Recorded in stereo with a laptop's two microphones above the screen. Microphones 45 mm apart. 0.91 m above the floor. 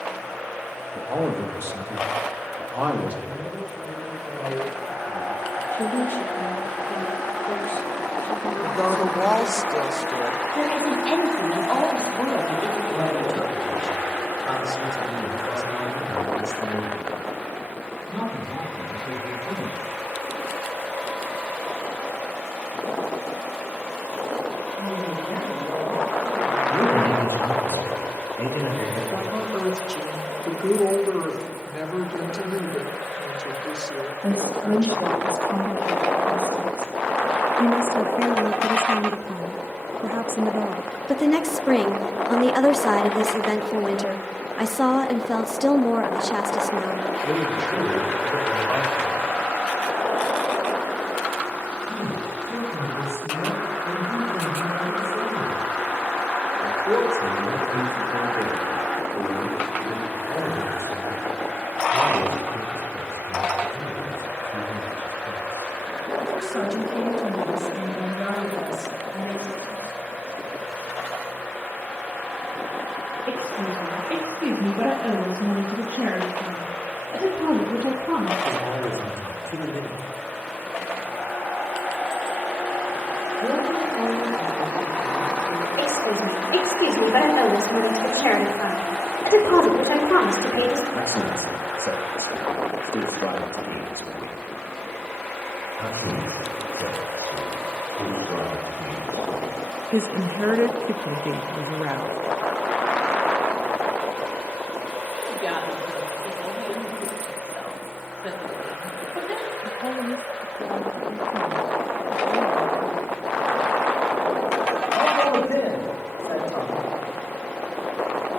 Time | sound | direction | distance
0.9 | a man speaking | 65° right (ahead or behind) | 1.8 m
3.2 | a man speaking | 25° right (ahead or behind) | 7.5 m
5.7 | a woman speaking | 50° left (ahead or behind) | 2.5 m
8.6 | a woman speaking | centre (ahead or behind) | 0.5 m
10.6 | a woman speaking | 30° left (ahead or behind) | 1.6 m
12.9 | a man speaking | 15° left (ahead or behind) | 7.5 m
18.1 | a man speaking | 15° right (ahead or behind) | 4 m
24.8 | a woman speaking | 40° left (ahead or behind) | 8.5 m
26.7 | a man speaking | 65° left (ahead or behind) | 3 m
29.1 | a woman speaking | 15° right (ahead or behind) | 2 m
34.2 | a woman speaking | 50° right (ahead or behind) | 2 m
37.6 | a woman speaking | 55° right (ahead or behind) | 0.7 m
41.1 | a woman speaking | 5° left (ahead or behind) | 1.1 m
47.2 | a man speaking | 15° right (ahead or behind) | 4 m
51.9 | a man speaking | 85° right | 6.5 m
56.6 | a man speaking | 80° right | 2.5 m
60.1 | a man speaking | 80° left | 3 m
66.2 | a woman speaking | centre (ahead or behind) | 8 m
69.1 | a man speaking | 40° left (ahead or behind) | 7 m
73.3 | a woman speaking | 50° right (ahead or behind) | 2 m
78.5 | a man speaking | 80° left | 1.9 m
83.4 | a woman speaking | 30° right (ahead or behind) | 2.5 m
85.8 | a woman speaking | 75° left (ahead or behind) | 2.5 m
90.9 | a man speaking | 55° left (ahead or behind) | 1.9 m
95.8 | a man speaking | 65° right (ahead or behind) | 5 m
99.9 | a woman speaking | 55° right (ahead or behind) | 0.9 m
105.1 | a woman speaking | 30° right (ahead or behind) | 1.8 m
109.6 | a woman speaking | 45° left (ahead or behind) | 1.0 m
114.9 | a man speaking | 80° left | 5.5 m